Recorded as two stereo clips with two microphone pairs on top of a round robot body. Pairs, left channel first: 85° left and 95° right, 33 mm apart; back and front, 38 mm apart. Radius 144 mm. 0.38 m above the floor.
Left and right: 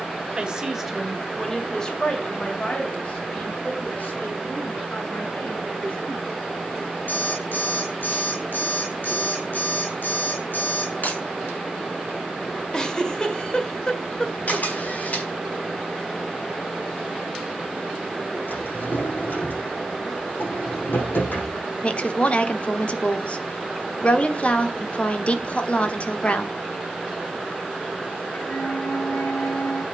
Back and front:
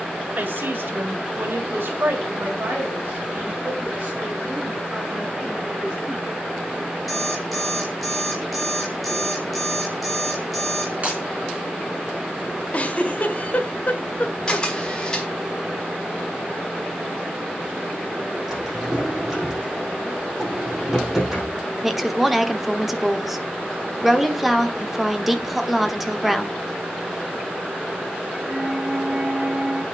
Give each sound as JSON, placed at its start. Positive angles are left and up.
{"t": 0.4, "sound": "a woman speaking", "azimuth_deg": -30, "distance_m": 2.0}
{"t": 7.1, "sound": "an alarm clock", "azimuth_deg": 90, "distance_m": 4.0}
{"t": 11.0, "sound": "breaking glass", "azimuth_deg": 55, "distance_m": 4.0}
{"t": 12.7, "sound": "a giggle", "azimuth_deg": 145, "distance_m": 2.0}
{"t": 14.5, "sound": "a camera shutter", "azimuth_deg": 110, "distance_m": 5.0}
{"t": 18.5, "sound": "a drawer", "azimuth_deg": 75, "distance_m": 5.0}
{"t": 21.8, "sound": "a woman speaking", "azimuth_deg": 100, "distance_m": 1.3}
{"t": 28.3, "sound": "a flute", "azimuth_deg": 65, "distance_m": 2.5}